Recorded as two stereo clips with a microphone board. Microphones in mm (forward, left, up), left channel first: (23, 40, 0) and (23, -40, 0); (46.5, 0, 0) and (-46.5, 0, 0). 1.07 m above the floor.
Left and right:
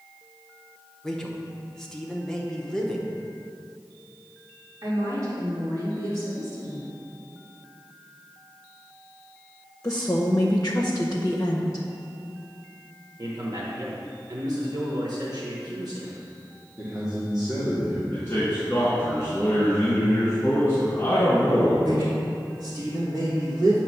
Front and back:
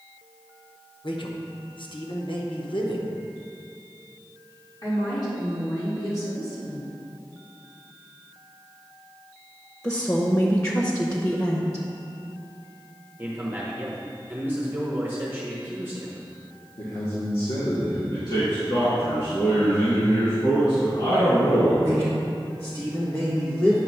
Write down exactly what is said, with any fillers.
Rachel, Stephen may be living. I might in the morning be of service to him. The soul may be trusted to the end. He come back yet, and Missus Gilroy said she accused him. It hasn't said it. It takes doctors, lawyers, engineers, folks, and I don't know. Rachel, Stephen may be living.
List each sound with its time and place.
1.0 s a man speaking: 5° left, 0.9 m
4.8 s a woman speaking: 40° right, 2.5 m
9.8 s a woman speaking: 50° left, 0.7 m
13.2 s a man speaking: 115° right, 1.0 m
16.8 s a man speaking: 10° right, 1.5 m
18.1 s a man speaking: 30° left, 1.6 m
21.8 s a man speaking: 55° right, 1.6 m